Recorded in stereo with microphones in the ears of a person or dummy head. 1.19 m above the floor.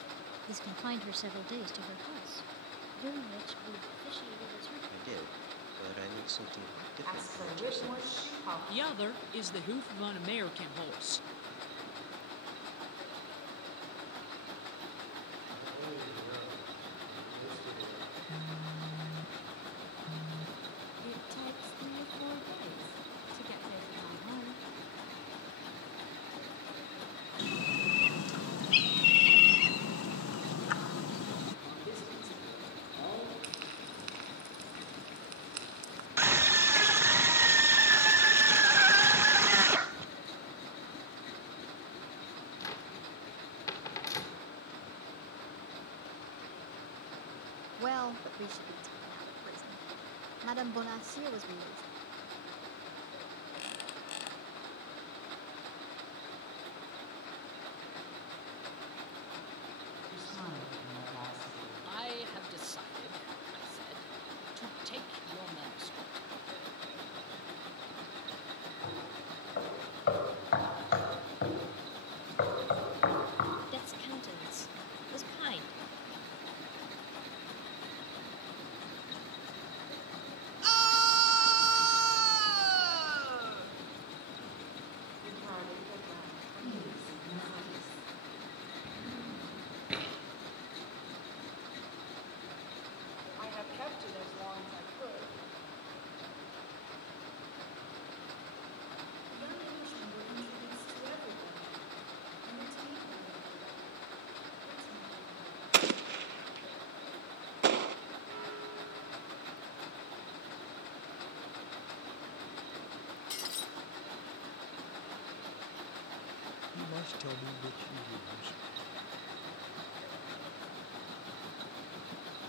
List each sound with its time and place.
0.5 s a woman speaking: 80° right, 1.1 m; by 4.8 s 5° left (ahead or behind), 3 m
4.9 s a man speaking: 60° right (ahead or behind), 1.4 m
7.0 s a woman speaking: 15° right (ahead or behind), 5 m
8.7 s a woman speaking: 55° left (ahead or behind), 0.8 m
15.5 s a man speaking: 75° right (ahead or behind), 3.5 m
18.1 s a phone buzzing: 10° left (ahead or behind), 0.5 m
21.0 s a woman speaking: 70° left (ahead or behind), 1.5 m
27.4 s a bird: 70° left (ahead or behind), 0.6 m
31.6 s a man speaking: 55° left (ahead or behind), 3.5 m
33.4 s frying: 45° right (ahead or behind), 3 m
36.2 s a scream: 10° right (ahead or behind), 0.8 m
42.6 s a cupboard door: 15° left (ahead or behind), 2.5 m
47.8 s a woman speaking: 60° right (ahead or behind), 0.7 m
53.6 s a squeak: 55° left (ahead or behind), 2.5 m
60.1 s a woman speaking: centre (ahead or behind), 9 m
61.9 s a man speaking: 5° right (ahead or behind), 1.0 m
68.8 s knocking: 50° left (ahead or behind), 6 m
73.7 s a woman speaking: 30° left (ahead or behind), 1.9 m
80.6 s a scream: 75° right (ahead or behind), 2 m
85.2 s a woman speaking: 15° right (ahead or behind), 6 m
86.6 s a woman speaking: 35° left (ahead or behind), 7 m
88.8 s a drawer: 5° right (ahead or behind), 4 m
93.4 s a woman speaking: centre (ahead or behind), 6 m
99.3 s a woman speaking: 40° right (ahead or behind), 5.5 m
105.7 s an explosion: 50° right (ahead or behind), 0.8 m
108.3 s a bell: 75° right (ahead or behind), 2 m
113.3 s breaking glass: 40° left (ahead or behind), 2 m
116.7 s a man speaking: 85° left, 0.6 m